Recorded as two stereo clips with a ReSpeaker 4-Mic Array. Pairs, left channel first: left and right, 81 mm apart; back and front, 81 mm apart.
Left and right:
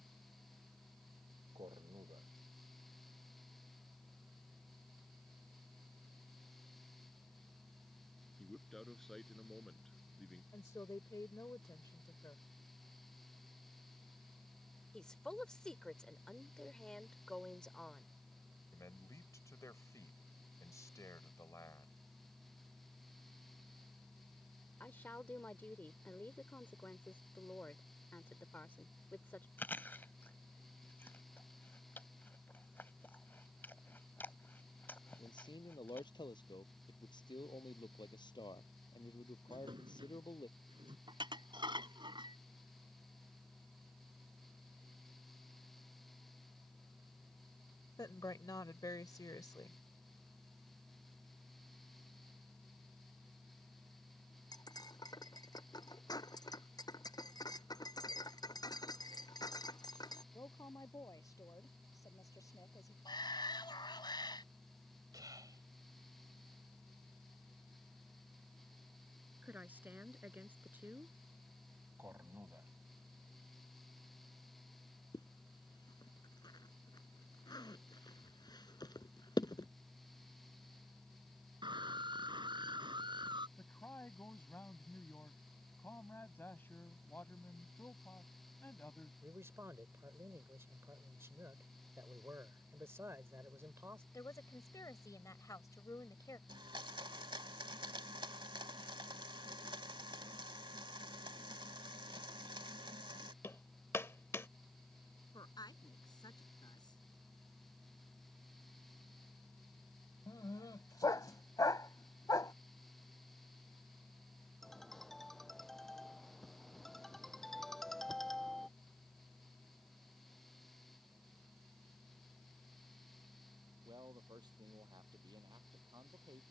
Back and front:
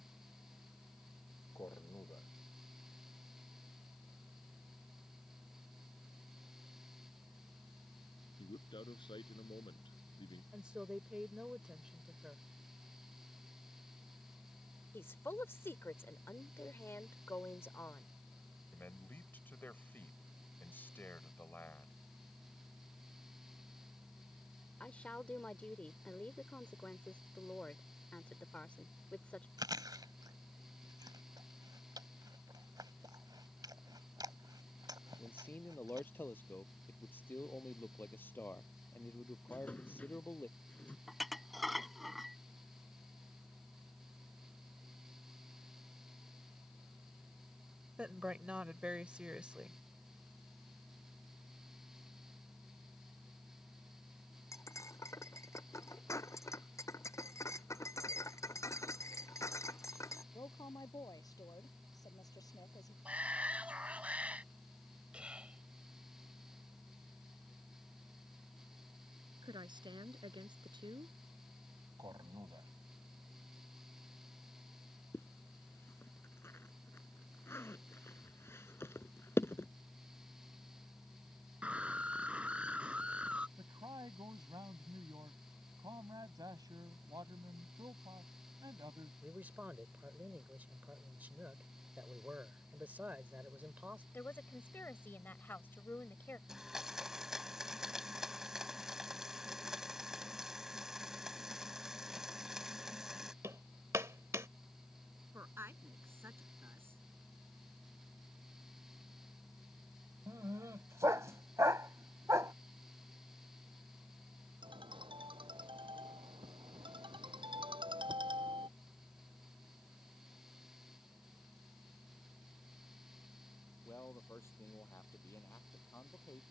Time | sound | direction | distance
1.6 | a man speaking | 120° right | ?
8.4 | a man speaking | 175° left | ?
10.5 | a woman speaking | 75° left | ?
14.9 | a woman speaking | 165° left | ?
18.7 | a man speaking | 125° left | ?
24.8 | a woman speaking | 125° left | ?
29.6 | chewing | 25° left | ?
35.2 | a man speaking | 115° left | ?
39.5 | a drawer | 105° right | ?
41.1 | dishes clattering | 90° right | ?
48.0 | a woman speaking | 75° left | ?
54.5 | cutlery clinking | 125° left | ?
60.3 | a woman speaking | 140° left | ?
63.0 | a shout | 75° left | ?
65.1 | whispering | 70° right | ?
69.4 | a woman speaking | 20° right | ?
72.0 | a man speaking | 30° right | ?
75.1 | a zipper | 120° left | ?
81.6 | a scream | 75° right | ?
83.6 | a man speaking | 30° left | ?
89.2 | a man speaking | 60° right | ?
94.1 | a woman speaking | 120° left | ?
96.5 | a blender | 85° right | ?
103.4 | hammering | 45° left | ?
105.3 | a woman speaking | 60° left | ?
110.3 | a dog barking | 50° left | ?
114.6 | a ringtone | 5° left | ?
123.8 | a man speaking | 120° right | ?